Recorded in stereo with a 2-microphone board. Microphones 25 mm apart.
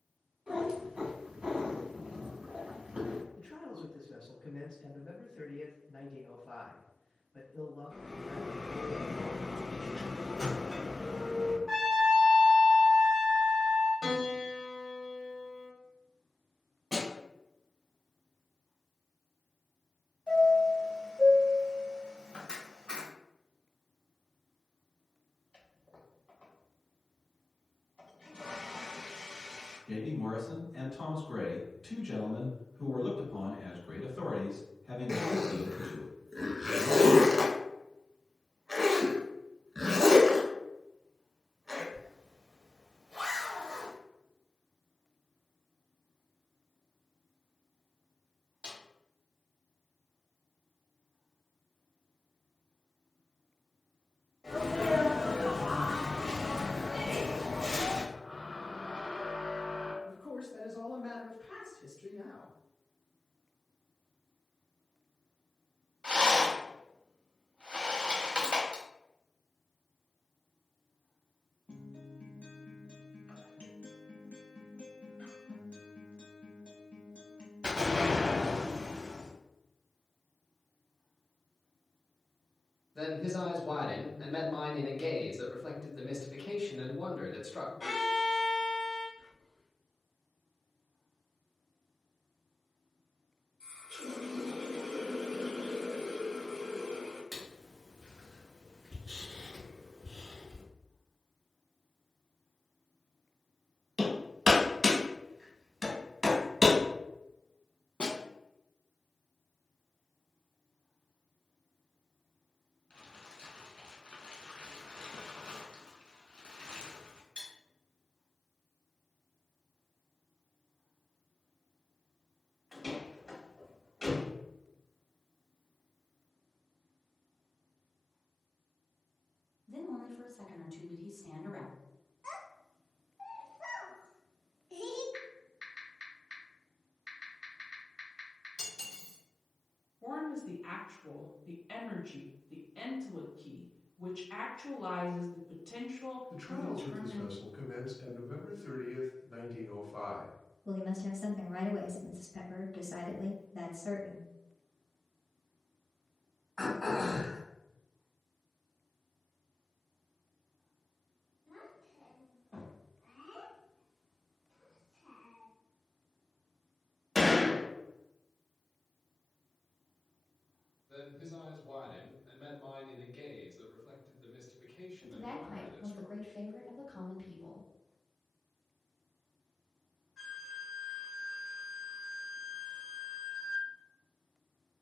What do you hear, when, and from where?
0.5 s a cat meowing: 55° right (ahead or behind), 0.8 m
3.4 s a man speaking: 50° left (ahead or behind), 1.6 m
7.9 s a bell: 20° left (ahead or behind), 1.3 m
11.7 s a trumpet: 5° right (ahead or behind), 1.2 m
14.0 s a piano: 15° left (ahead or behind), 0.6 m
16.9 s a snare drum: centre (ahead or behind), 1.7 m
20.3 s a chime: 55° left (ahead or behind), 1.6 m
25.5 s a toilet flushing: 70° left (ahead or behind), 0.9 m
29.9 s a man speaking: 5° right (ahead or behind), 1.6 m
35.1 s a zipper: 25° right (ahead or behind), 0.7 m
41.9 s a zipper: 25° right (ahead or behind), 0.5 m
48.6 s a snare drum: 60° right (ahead or behind), 0.7 m
54.4 s a sneeze: 30° left (ahead or behind), 1.1 m
58.1 s a squeak: 55° left (ahead or behind), 1.5 m
60.0 s a man speaking: 25° left (ahead or behind), 1.1 m
66.0 s a rattle: 55° right (ahead or behind), 0.5 m
71.7 s a guitar: 70° left (ahead or behind), 0.6 m
77.6 s an explosion: 35° right (ahead or behind), 0.8 m
83.0 s a man speaking: 15° left (ahead or behind), 1.0 m
87.8 s a violin: 15° left (ahead or behind), 1.8 m
89.2 s whispering: 30° left (ahead or behind), 1.2 m
93.6 s a running tap: 50° left (ahead or behind), 1.2 m
97.3 s writing: centre (ahead or behind), 1.2 m
104.0 s hammering: 20° right (ahead or behind), 0.8 m
108.0 s a snare drum: 75° left (ahead or behind), 0.8 m
112.9 s crumpling: 55° left (ahead or behind), 0.6 m
117.3 s cutlery clinking: 65° left (ahead or behind), 1.6 m
122.7 s a door slam: 20° left (ahead or behind), 1.2 m
129.7 s a woman speaking: 15° left (ahead or behind), 1.4 m
132.2 s a child speaking: 45° left (ahead or behind), 0.6 m
135.1 s typing on a keyboard: 30° right (ahead or behind), 1.0 m
138.6 s cutlery clinking: 40° left (ahead or behind), 0.9 m
140.0 s a woman speaking: 40° left (ahead or behind), 1.1 m
146.3 s a man speaking: 5° left (ahead or behind), 0.9 m
150.7 s a woman speaking: 5° right (ahead or behind), 1.2 m
156.6 s throat clearing: 5° left (ahead or behind), 1.7 m
161.5 s a child speaking: 50° left (ahead or behind), 1.3 m
167.2 s a gunshot: 5° left (ahead or behind), 1.0 m
170.9 s a man speaking: centre (ahead or behind), 1.6 m
175.0 s a woman speaking: 15° left (ahead or behind), 1.5 m
180.2 s a flute: 25° left (ahead or behind), 1.6 m